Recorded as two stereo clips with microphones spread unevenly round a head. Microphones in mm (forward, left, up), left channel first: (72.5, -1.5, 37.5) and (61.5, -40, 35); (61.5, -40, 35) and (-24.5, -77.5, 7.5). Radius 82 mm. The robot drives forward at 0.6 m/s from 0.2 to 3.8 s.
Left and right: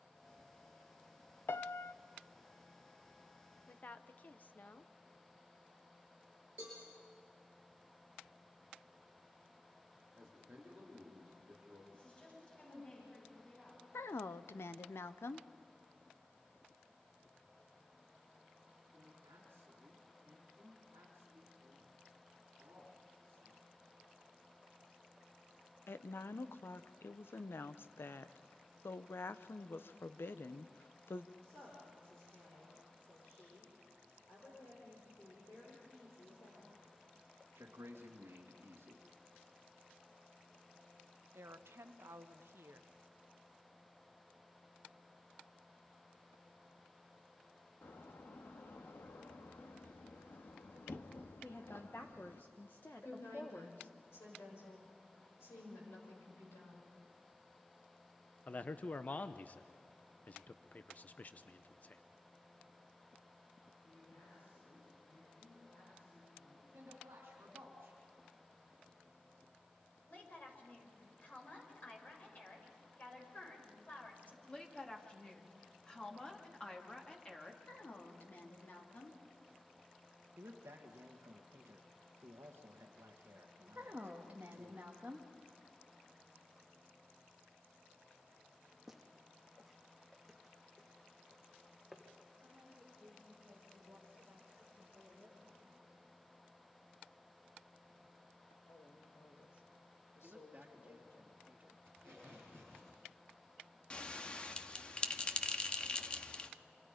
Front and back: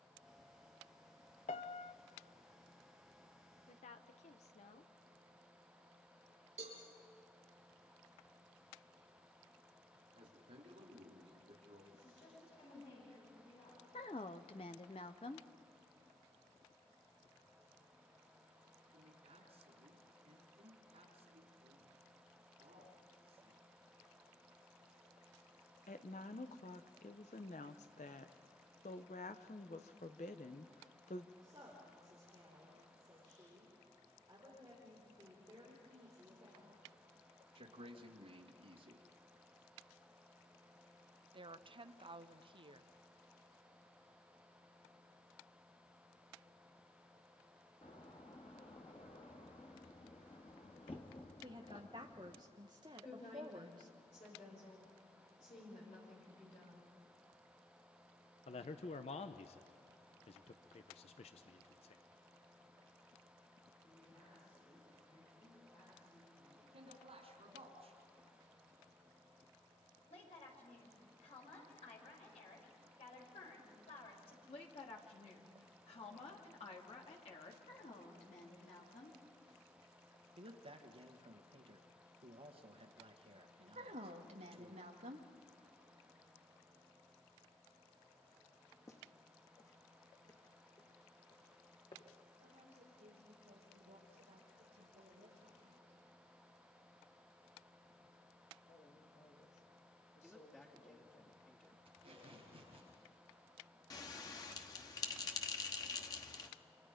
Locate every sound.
1.5 s a piano: 50° left, 0.7 m; by 1.9 s 80° left, 0.5 m
3.7 s a woman speaking: 25° left, 1.2 m
6.6 s a cowbell: straight behind, 5.5 m
10.1 s a man speaking: 170° left, 4 m
11.9 s a woman speaking: 15° left, 9 m
13.9 s a woman speaking: 75° left, 0.8 m
18.9 s a man speaking: 145° right, 4 m
25.9 s a woman speaking: 50° left, 0.9 m
31.4 s a woman speaking: 130° left, 4 m
37.5 s a man speaking: 145° right, 2 m
41.3 s a woman speaking: 130° right, 0.9 m
47.8 s a door slam: 60° left, 1.5 m
51.4 s a woman speaking: 140° left, 1.1 m
53.0 s a woman speaking: 70° left, 7.5 m
58.5 s a man speaking: 25° left, 0.7 m
63.8 s a man speaking: 75° left, 8 m
66.7 s a man speaking: 145° right, 3.5 m
70.1 s a woman speaking: 25° left, 6 m
74.5 s a woman speaking: 5° left, 3 m
77.7 s a woman speaking: 35° left, 4 m
80.4 s a man speaking: 135° right, 1.7 m
83.8 s a woman speaking: straight behind, 2 m
88.9 s footsteps: 20° right, 3 m; by 92.0 s 5° left, 4 m
92.4 s a woman speaking: straight behind, 5.5 m
98.7 s a woman speaking: 60° left, 2.5 m
100.2 s a man speaking: 50° right, 2.0 m
101.8 s tape being pulled: 150° left, 9 m
103.9 s a bell: 25° left, 1.1 m